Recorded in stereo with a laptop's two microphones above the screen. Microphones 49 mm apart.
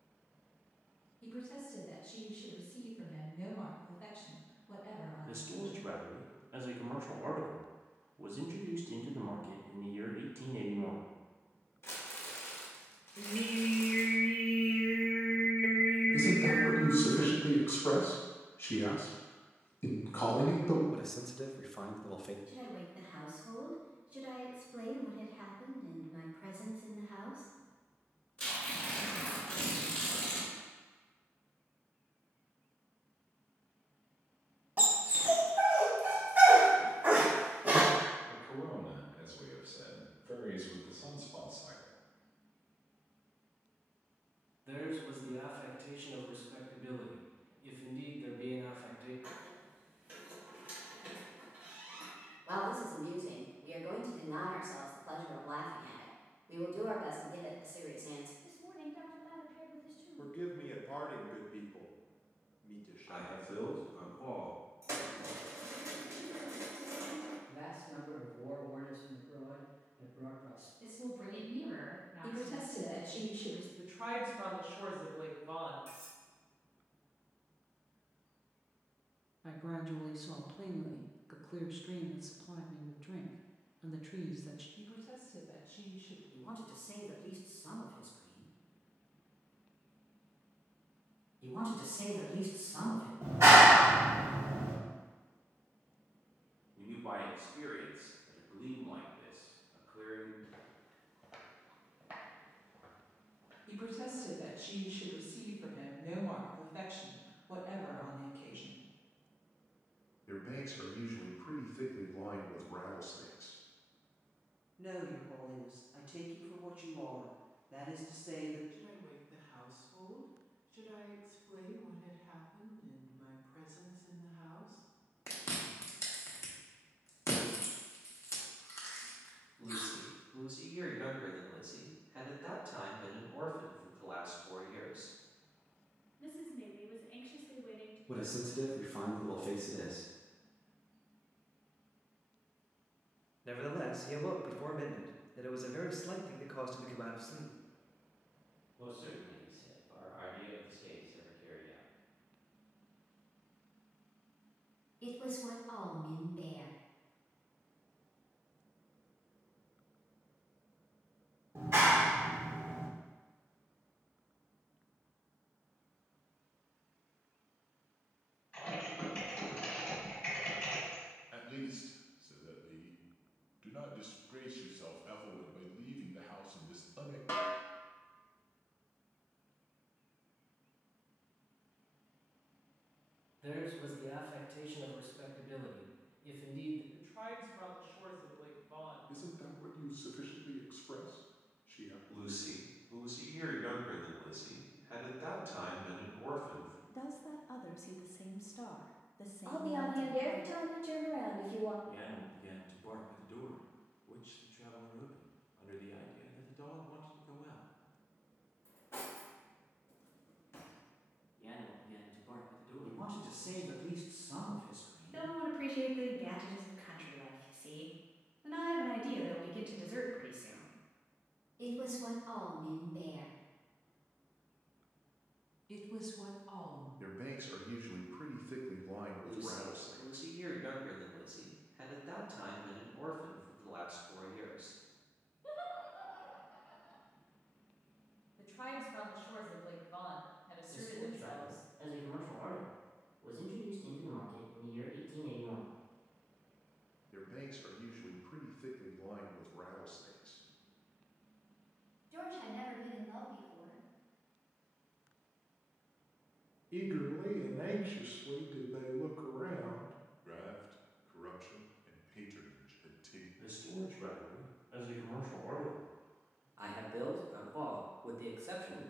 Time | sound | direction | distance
1.2 | a woman speaking | 40° left (ahead or behind) | 1.6 m
5.2 | a man speaking | 65° right (ahead or behind) | 0.6 m
11.8 | crumpling | 60° left (ahead or behind) | 0.8 m
13.2 | singing | 10° left (ahead or behind) | 0.8 m
16.1 | a man speaking | 55° left (ahead or behind) | 1.1 m
20.9 | a man speaking | 5° left (ahead or behind) | 0.6 m
22.5 | a woman speaking | 30° right (ahead or behind) | 1.1 m
28.4 | tearing paper | 25° left (ahead or behind) | 1.2 m
34.8 | a dog barking | 40° right (ahead or behind) | 0.9 m
38.3 | a man speaking | 45° right (ahead or behind) | 1.7 m
44.7 | a man speaking | 50° right (ahead or behind) | 0.9 m
49.2 | a squeak | 40° right (ahead or behind) | 1.1 m
52.5 | a woman speaking | 75° right (ahead or behind) | 1.6 m
58.4 | a woman speaking | 10° right (ahead or behind) | 1.1 m
60.2 | a man speaking | 30° left (ahead or behind) | 0.6 m
63.1 | a man speaking | 50° left (ahead or behind) | 1.2 m
64.8 | keys jangling | 85° right | 0.6 m
67.5 | a man speaking | 60° right (ahead or behind) | 1.7 m
70.8 | a woman speaking | 40° right (ahead or behind) | 1.2 m
72.2 | a woman speaking | 45° left (ahead or behind) | 1.0 m
73.8 | a woman speaking | 45° right (ahead or behind) | 0.8 m
75.9 | cutlery clinking | 65° right (ahead or behind) | 1.9 m
79.4 | a woman speaking | 5° right (ahead or behind) | 0.6 m
84.8 | a woman speaking | 45° left (ahead or behind) | 1.2 m
86.3 | a woman speaking | 40° left (ahead or behind) | 0.8 m
91.4 | a woman speaking | 55° right (ahead or behind) | 2.0 m
93.2 | a clap | 75° right (ahead or behind) | 1.0 m
96.8 | a man speaking | 65° right (ahead or behind) | 1.7 m
100.4 | footsteps | 25° left (ahead or behind) | 1.2 m
103.7 | a woman speaking | 65° right (ahead or behind) | 1.4 m
110.3 | a man speaking | 75° left (ahead or behind) | 0.9 m
114.8 | a woman speaking | 30° right (ahead or behind) | 0.8 m
118.7 | a woman speaking | 70° right (ahead or behind) | 1.3 m
125.3 | chewing | 70° left (ahead or behind) | 0.8 m
129.6 | a man speaking | 35° right (ahead or behind) | 1.2 m
136.2 | a woman speaking | 35° left (ahead or behind) | 1.1 m
138.1 | a man speaking | 20° left (ahead or behind) | 0.5 m
143.4 | a man speaking | 5° left (ahead or behind) | 0.7 m
148.8 | a man speaking | 75° right (ahead or behind) | 1.7 m
155.0 | a woman speaking | 40° left (ahead or behind) | 1.0 m
161.6 | a clap | 65° right (ahead or behind) | 0.7 m
168.5 | typing on a keyboard | 30° left (ahead or behind) | 1.3 m
171.3 | a man speaking | 25° right (ahead or behind) | 0.8 m
177.3 | a snare drum | 55° left (ahead or behind) | 0.6 m
183.4 | a man speaking | 40° right (ahead or behind) | 1.2 m
186.9 | a woman speaking | 50° right (ahead or behind) | 1.3 m
189.1 | a man speaking | 40° left (ahead or behind) | 0.8 m
192.1 | a man speaking | 55° right (ahead or behind) | 1.2 m
196.9 | a woman speaking | 75° left (ahead or behind) | 0.5 m
199.4 | a woman speaking | 55° right (ahead or behind) | 1.2 m
201.8 | a man speaking | 55° left (ahead or behind) | 0.7 m
208.7 | cutlery clinking | 60° left (ahead or behind) | 0.6 m
211.4 | a man speaking | 45° left (ahead or behind) | 0.9 m
212.8 | a woman speaking | 75° right (ahead or behind) | 0.6 m
215.1 | a woman speaking | 25° right (ahead or behind) | 0.9 m
221.6 | a woman speaking | 80° right | 1.6 m
225.7 | a woman speaking | 5° left (ahead or behind) | 0.9 m
227.0 | a man speaking | 45° right (ahead or behind) | 0.5 m
229.2 | a man speaking | 30° right (ahead or behind) | 0.8 m
235.4 | laughter | 25° left (ahead or behind) | 0.8 m
238.4 | a woman speaking | 70° left (ahead or behind) | 1.0 m
240.7 | a man speaking | 80° right | 1.6 m
247.1 | a man speaking | 20° left (ahead or behind) | 0.5 m
252.1 | a woman speaking | 75° right (ahead or behind) | 1.8 m
256.7 | a man speaking | 45° right (ahead or behind) | 0.8 m
260.2 | a man speaking | 5° right (ahead or behind) | 0.6 m
263.4 | a man speaking | 50° right (ahead or behind) | 1.9 m
266.6 | a man speaking | 75° right (ahead or behind) | 0.8 m